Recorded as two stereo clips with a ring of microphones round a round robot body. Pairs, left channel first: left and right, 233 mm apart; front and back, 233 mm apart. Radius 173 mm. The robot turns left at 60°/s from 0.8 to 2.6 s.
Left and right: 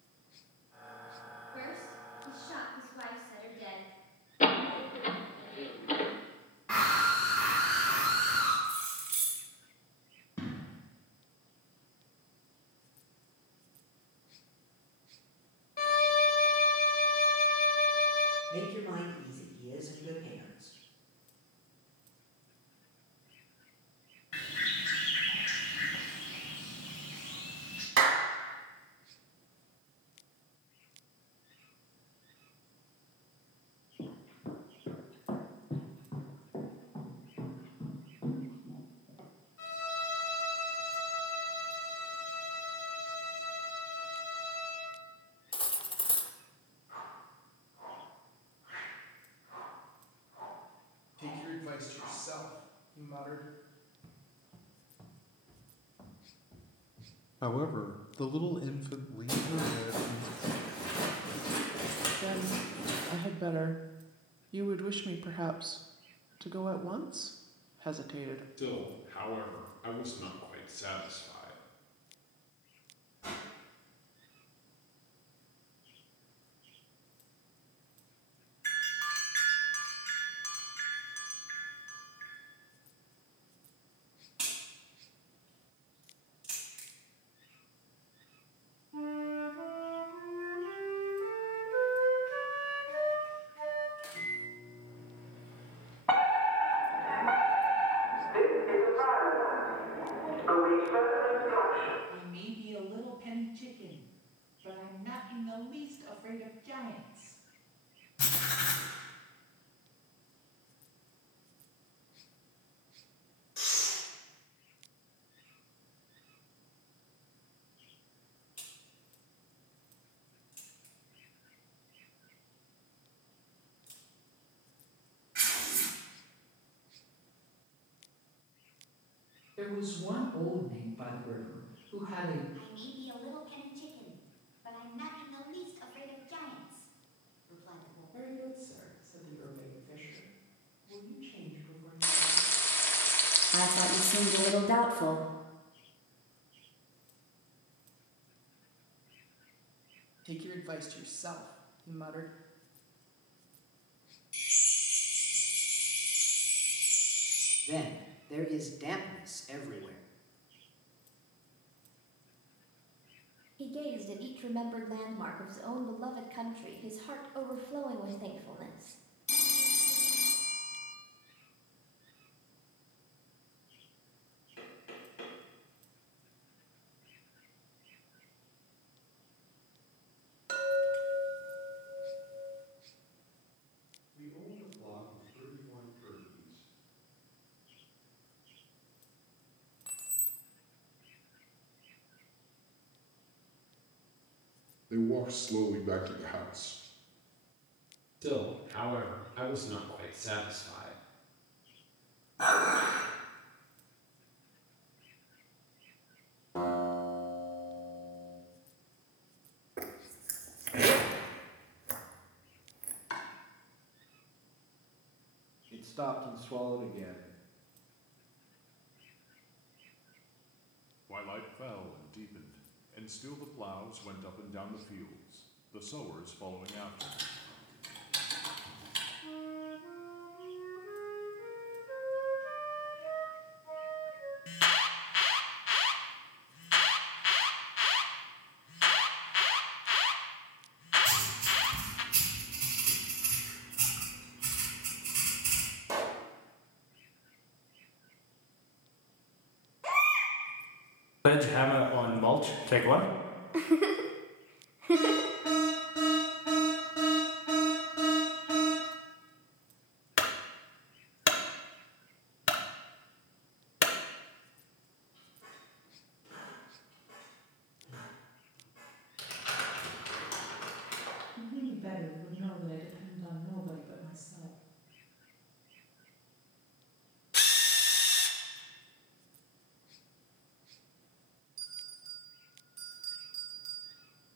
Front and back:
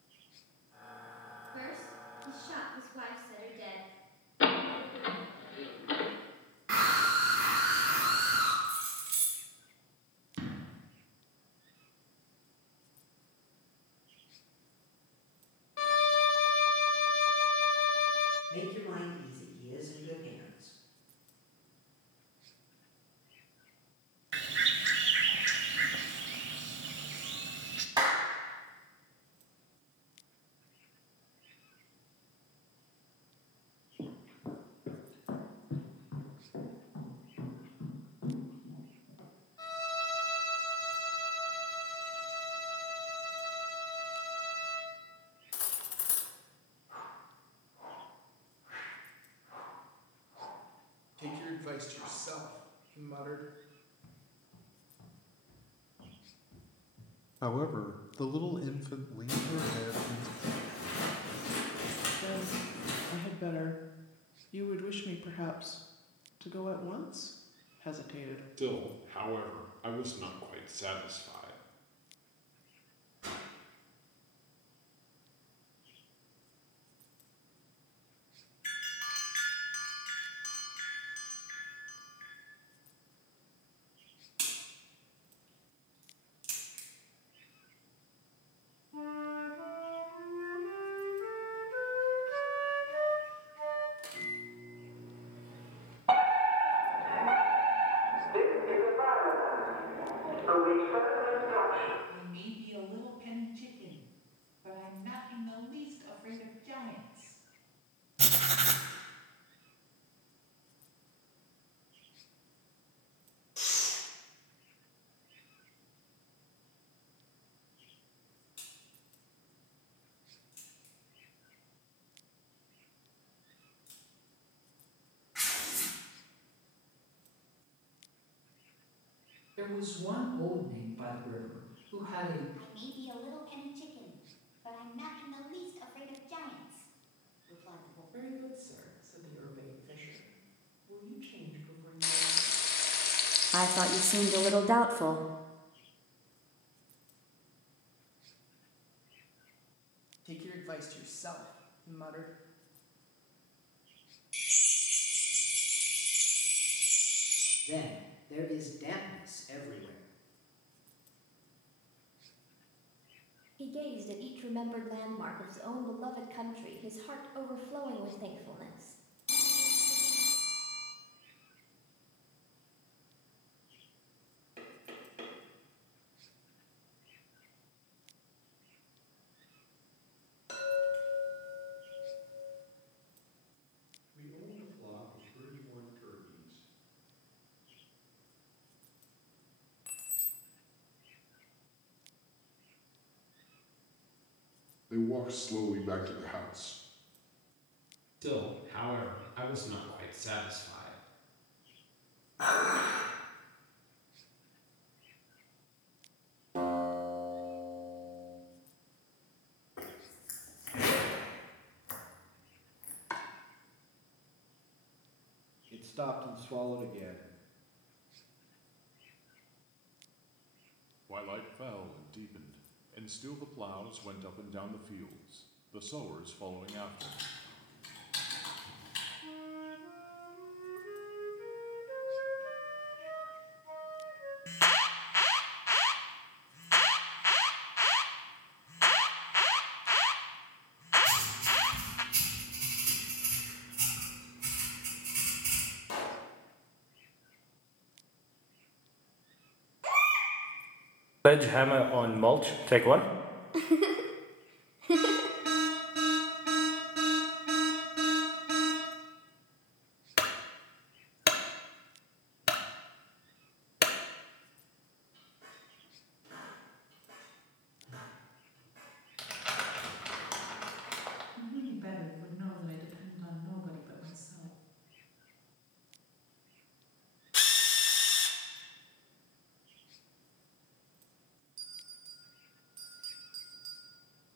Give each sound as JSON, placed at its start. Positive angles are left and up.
{"t": 1.5, "sound": "a woman speaking", "azimuth_deg": -170, "distance_m": 4.0}
{"t": 4.4, "sound": "a door slam", "azimuth_deg": 30, "distance_m": 1.1}
{"t": 6.7, "sound": "a scream", "azimuth_deg": 175, "distance_m": 2.0}
{"t": 8.6, "sound": "keys jangling", "azimuth_deg": -155, "distance_m": 1.6}
{"t": 10.4, "sound": "an explosion", "azimuth_deg": 170, "distance_m": 1.1}
{"t": 15.8, "sound": "a violin", "azimuth_deg": 35, "distance_m": 0.8}
{"t": 18.5, "sound": "a woman speaking", "azimuth_deg": 35, "distance_m": 3.5}
{"t": 24.3, "sound": "a bird", "azimuth_deg": 140, "distance_m": 0.6}
{"t": 28.0, "sound": "a clap", "azimuth_deg": -110, "distance_m": 1.4}
{"t": 34.0, "sound": "footsteps", "azimuth_deg": 135, "distance_m": 0.5}
{"t": 39.6, "sound": "a violin", "azimuth_deg": 70, "distance_m": 3.0}
{"t": 45.5, "sound": "cutlery clinking", "azimuth_deg": 20, "distance_m": 0.7}
{"t": 46.9, "sound": "a whoosh", "azimuth_deg": 55, "distance_m": 3.5}
{"t": 51.2, "sound": "a woman speaking", "azimuth_deg": 145, "distance_m": 1.8}
{"t": 54.0, "sound": "footsteps", "azimuth_deg": -20, "distance_m": 2.5}
{"t": 57.4, "sound": "a man speaking", "azimuth_deg": 50, "distance_m": 0.6}
{"t": 59.3, "sound": "a rattle", "azimuth_deg": 20, "distance_m": 3.5}
{"t": 62.2, "sound": "a woman speaking", "azimuth_deg": -30, "distance_m": 0.7}
{"t": 68.6, "sound": "a man speaking", "azimuth_deg": 125, "distance_m": 1.3}
{"t": 73.2, "sound": "a whoosh", "azimuth_deg": 170, "distance_m": 3.5}
{"t": 78.6, "sound": "a doorbell", "azimuth_deg": 20, "distance_m": 1.9}
{"t": 84.4, "sound": "a crack", "azimuth_deg": -175, "distance_m": 1.9}
{"t": 88.9, "sound": "a flute", "azimuth_deg": -135, "distance_m": 0.7}
{"t": 94.0, "sound": "a microwave", "azimuth_deg": 130, "distance_m": 1.6}
{"t": 96.1, "sound": "a fire alarm", "azimuth_deg": 165, "distance_m": 1.7}
{"t": 102.1, "sound": "a man speaking", "azimuth_deg": -140, "distance_m": 2.0}
{"t": 108.2, "sound": "writing", "azimuth_deg": 115, "distance_m": 0.6}
{"t": 113.6, "sound": "breathing", "azimuth_deg": 60, "distance_m": 2.0}
{"t": 118.6, "sound": "a crack", "azimuth_deg": 35, "distance_m": 4.0}
{"t": 125.3, "sound": "tearing paper", "azimuth_deg": -90, "distance_m": 1.6}
{"t": 129.6, "sound": "a woman speaking", "azimuth_deg": 180, "distance_m": 3.0}
{"t": 132.5, "sound": "a man speaking", "azimuth_deg": 60, "distance_m": 3.5}
{"t": 138.1, "sound": "a woman speaking", "azimuth_deg": 155, "distance_m": 4.0}
{"t": 142.0, "sound": "frying", "azimuth_deg": 15, "distance_m": 0.7}
{"t": 143.5, "sound": "a woman speaking", "azimuth_deg": 105, "distance_m": 0.8}
{"t": 150.2, "sound": "a woman speaking", "azimuth_deg": -50, "distance_m": 1.0}
{"t": 154.3, "sound": "a drill", "azimuth_deg": 90, "distance_m": 2.5}
{"t": 157.7, "sound": "a man speaking", "azimuth_deg": 0, "distance_m": 1.7}
{"t": 163.6, "sound": "a woman speaking", "azimuth_deg": -140, "distance_m": 0.9}
{"t": 169.3, "sound": "a phone ringing", "azimuth_deg": 50, "distance_m": 0.6}
{"t": 174.6, "sound": "knocking", "azimuth_deg": 125, "distance_m": 3.0}
{"t": 180.5, "sound": "a chime", "azimuth_deg": -55, "distance_m": 1.3}
{"t": 184.1, "sound": "a man speaking", "azimuth_deg": 155, "distance_m": 4.0}
{"t": 189.9, "sound": "keys jangling", "azimuth_deg": 35, "distance_m": 0.7}
{"t": 194.9, "sound": "a man speaking", "azimuth_deg": -90, "distance_m": 1.1}
{"t": 198.2, "sound": "a man speaking", "azimuth_deg": -150, "distance_m": 2.5}
{"t": 202.4, "sound": "dishes clattering", "azimuth_deg": 25, "distance_m": 3.0}
{"t": 206.6, "sound": "a guitar", "azimuth_deg": 160, "distance_m": 1.6}
{"t": 209.8, "sound": "a zipper", "azimuth_deg": -40, "distance_m": 1.1}
{"t": 213.1, "sound": "chopping", "azimuth_deg": 80, "distance_m": 1.4}
{"t": 215.7, "sound": "a man speaking", "azimuth_deg": -150, "distance_m": 0.9}
{"t": 221.1, "sound": "a man speaking", "azimuth_deg": 145, "distance_m": 0.7}
{"t": 226.7, "sound": "typing on a keyboard", "azimuth_deg": -25, "distance_m": 2.0}
{"t": 229.2, "sound": "a flute", "azimuth_deg": 155, "distance_m": 1.3}
{"t": 234.5, "sound": "an alarm", "azimuth_deg": 80, "distance_m": 0.6}
{"t": 241.0, "sound": "writing", "azimuth_deg": -135, "distance_m": 1.5}
{"t": 245.9, "sound": "a pop", "azimuth_deg": -15, "distance_m": 1.2}
{"t": 249.8, "sound": "a baby crying", "azimuth_deg": 180, "distance_m": 1.6}
{"t": 251.2, "sound": "hammering", "azimuth_deg": 95, "distance_m": 0.7}
{"t": 253.5, "sound": "a giggle", "azimuth_deg": -160, "distance_m": 0.6}
{"t": 254.9, "sound": "an alarm", "azimuth_deg": 160, "distance_m": 1.4}
{"t": 260.2, "sound": "a clunk", "azimuth_deg": 50, "distance_m": 0.8}
{"t": 265.1, "sound": "a squeak", "azimuth_deg": 135, "distance_m": 3.0}
{"t": 269.2, "sound": "crumpling", "azimuth_deg": 95, "distance_m": 2.0}
{"t": 271.4, "sound": "a woman speaking", "azimuth_deg": -160, "distance_m": 3.5}
{"t": 277.3, "sound": "a drill", "azimuth_deg": 40, "distance_m": 0.7}
{"t": 281.6, "sound": "a bell", "azimuth_deg": -145, "distance_m": 1.5}